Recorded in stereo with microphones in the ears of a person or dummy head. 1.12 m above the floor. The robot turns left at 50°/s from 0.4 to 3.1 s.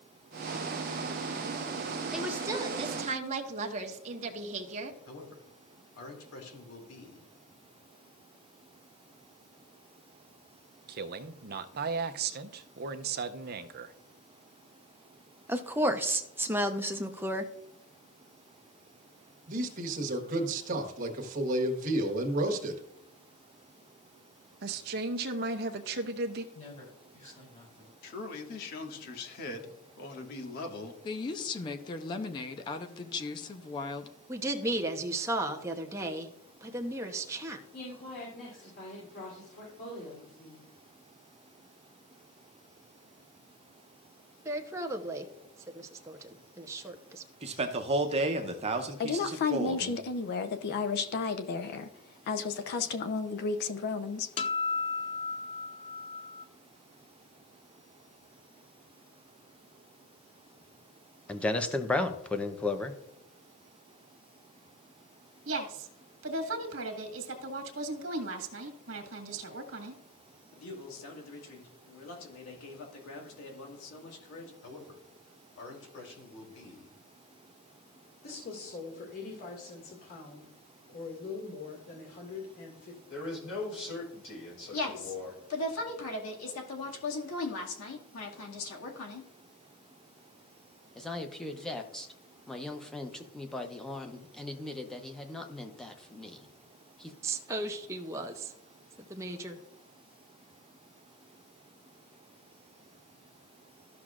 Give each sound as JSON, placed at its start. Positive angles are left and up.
{"t": 2.1, "sound": "a woman speaking", "azimuth_deg": 0, "distance_m": 1.1}
{"t": 5.1, "sound": "a man speaking", "side_deg": 80, "distance_m": 2.5}
{"t": 10.9, "sound": "a man speaking", "side_deg": -55, "distance_m": 0.6}
{"t": 15.5, "sound": "a woman speaking", "side_deg": -15, "distance_m": 0.6}
{"t": 19.5, "sound": "a man speaking", "side_deg": -45, "distance_m": 1.4}
{"t": 24.6, "sound": "a woman speaking", "side_deg": -55, "distance_m": 0.7}
{"t": 26.5, "sound": "a woman speaking", "side_deg": 35, "distance_m": 4.0}
{"t": 28.0, "sound": "a man speaking", "side_deg": 50, "distance_m": 1.5}
{"t": 31.0, "sound": "a woman speaking", "side_deg": 25, "distance_m": 0.7}
{"t": 34.3, "sound": "a woman speaking", "side_deg": -15, "distance_m": 0.8}
{"t": 37.7, "sound": "a woman speaking", "side_deg": 55, "distance_m": 3.0}
{"t": 44.5, "sound": "a woman speaking", "side_deg": -15, "distance_m": 0.8}
{"t": 47.4, "sound": "a man speaking", "side_deg": -35, "distance_m": 0.7}
{"t": 49.0, "sound": "a woman speaking", "side_deg": 55, "distance_m": 0.8}
{"t": 54.4, "sound": "a guitar", "side_deg": 30, "distance_m": 0.5}
{"t": 61.3, "sound": "a man speaking", "side_deg": 5, "distance_m": 0.7}
{"t": 65.5, "sound": "a woman speaking", "side_deg": -75, "distance_m": 1.8}
{"t": 70.5, "sound": "a man speaking", "side_deg": 80, "distance_m": 1.8}
{"t": 74.6, "sound": "a man speaking", "side_deg": 70, "distance_m": 3.0}
{"t": 78.2, "sound": "a woman speaking", "side_deg": 50, "distance_m": 2.0}
{"t": 83.1, "sound": "a man speaking", "side_deg": 65, "distance_m": 4.5}
{"t": 84.7, "sound": "a woman speaking", "side_deg": 80, "distance_m": 2.0}
{"t": 91.0, "sound": "a woman speaking", "side_deg": 5, "distance_m": 0.8}
{"t": 97.2, "sound": "a woman speaking", "side_deg": -15, "distance_m": 0.5}